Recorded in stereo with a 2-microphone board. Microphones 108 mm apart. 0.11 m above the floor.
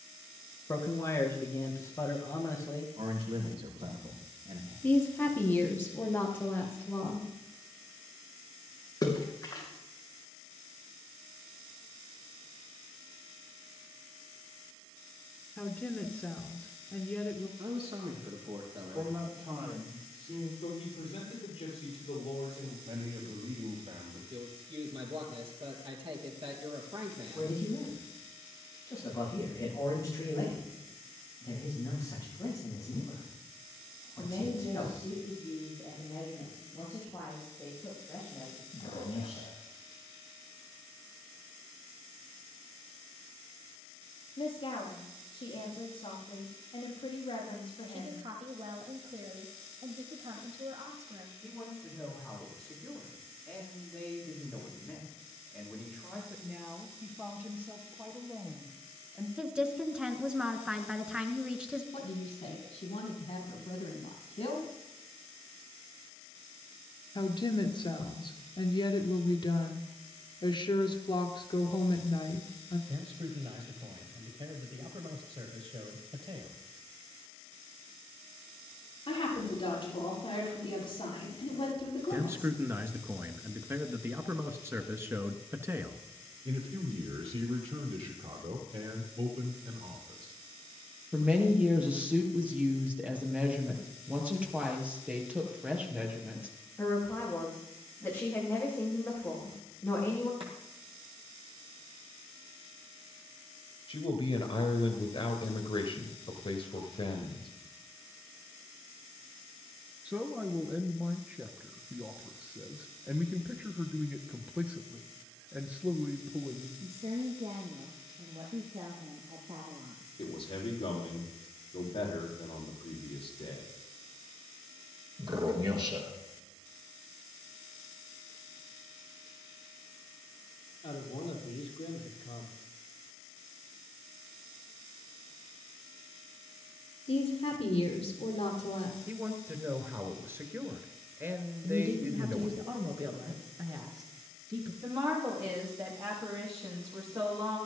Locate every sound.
0.7 s a man speaking: 25° left (ahead or behind), 2.5 m
3.0 s a man speaking: 70° right (ahead or behind), 4.5 m
4.8 s a woman speaking: 15° left (ahead or behind), 3 m
9.0 s a splash: 30° left (ahead or behind), 4 m
15.6 s a woman speaking: 10° left (ahead or behind), 1.2 m
17.6 s a man speaking: 60° right (ahead or behind), 4.5 m
18.9 s a man speaking: 25° right (ahead or behind), 8 m
20.6 s a man speaking: 60° left (ahead or behind), 8.5 m
22.9 s a man speaking: 70° right (ahead or behind), 5.5 m
24.3 s a man speaking: 55° right (ahead or behind), 4 m
27.3 s a man speaking: 30° left (ahead or behind), 7.5 m
34.2 s a woman speaking: 25° left (ahead or behind), 5 m
38.7 s a man speaking: 65° left (ahead or behind), 3.5 m
44.4 s a woman speaking: 50° left (ahead or behind), 6.5 m
47.9 s a woman speaking: 70° right (ahead or behind), 4 m
51.4 s a man speaking: centre (ahead or behind), 7.5 m
56.3 s a woman speaking: 15° right (ahead or behind), 2.0 m
59.4 s a woman speaking: 10° right (ahead or behind), 1.1 m
61.9 s a woman speaking: 70° left (ahead or behind), 4 m
67.2 s a woman speaking: 45° left (ahead or behind), 1.5 m
72.9 s a man speaking: 55° right (ahead or behind), 3 m
79.1 s a woman speaking: 45° left (ahead or behind), 8 m
82.1 s a man speaking: 25° right (ahead or behind), 1.1 m
86.5 s a man speaking: 60° right (ahead or behind), 2.5 m
91.1 s a woman speaking: 10° right (ahead or behind), 3 m
96.8 s a woman speaking: 15° left (ahead or behind), 6.5 m
100.4 s chopping: 55° right (ahead or behind), 2.5 m
103.9 s a man speaking: 55° left (ahead or behind), 2 m
110.0 s a man speaking: 10° right (ahead or behind), 1.4 m
116.8 s a woman speaking: 60° right (ahead or behind), 5.5 m
120.2 s a man speaking: 55° left (ahead or behind), 3.5 m
125.2 s a man speaking: 40° right (ahead or behind), 2 m
130.8 s a man speaking: 60° left (ahead or behind), 3 m
137.1 s a woman speaking: 65° left (ahead or behind), 3.5 m
139.1 s a man speaking: 20° right (ahead or behind), 1.4 m
141.6 s a woman speaking: 35° right (ahead or behind), 2 m
144.8 s a woman speaking: 30° right (ahead or behind), 7 m